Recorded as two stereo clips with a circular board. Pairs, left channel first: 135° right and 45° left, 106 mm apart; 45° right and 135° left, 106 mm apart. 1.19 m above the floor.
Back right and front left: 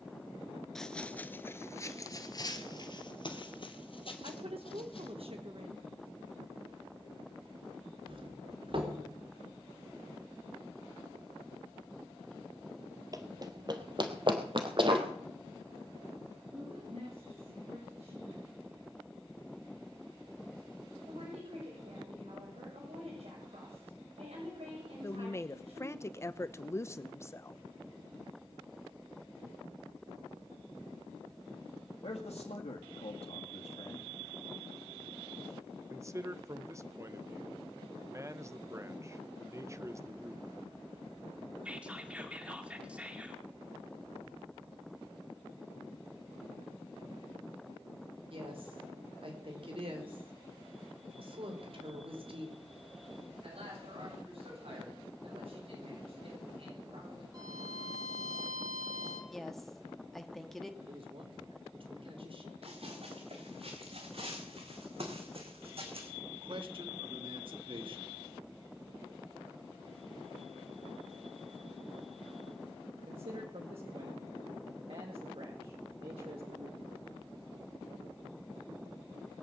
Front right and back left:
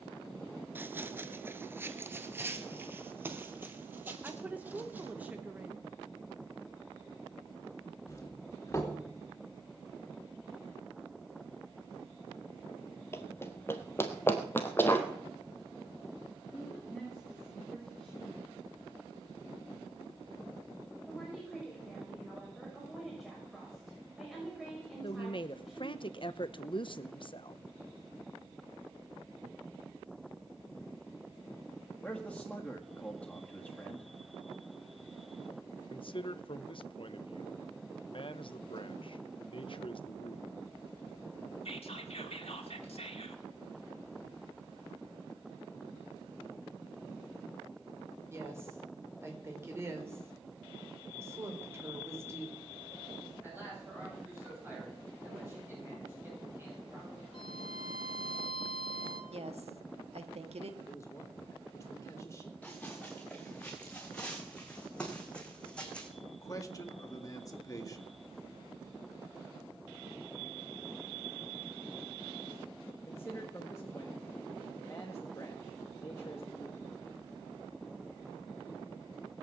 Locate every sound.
0.8 s running footsteps: 145° left, 1.2 m; by 5.1 s 155° right, 3 m
4.2 s a woman speaking: 60° left, 1.2 m
8.1 s a doorbell: 20° left, 4 m
13.1 s running footsteps: 10° left, 1.6 m; by 15.1 s 20° left, 2.5 m
16.5 s a woman speaking: 40° left, 9.5 m
21.1 s a woman speaking: 45° left, 7 m
25.0 s a woman speaking: 75° right, 0.9 m
32.0 s a man speaking: 125° right, 2.0 m
35.9 s a man speaking: 15° right, 0.8 m
41.6 s whispering: 35° right, 2.5 m
48.3 s a woman speaking: 70° left, 5 m
53.4 s a man speaking: 65° left, 9 m
57.3 s a violin: 10° right, 2 m
59.3 s a woman speaking: 135° left, 1.8 m
60.8 s a man speaking: 15° left, 4 m
62.6 s running footsteps: 35° left, 6 m
66.3 s a man speaking: 10° left, 2 m
73.1 s a man speaking: 15° left, 1.7 m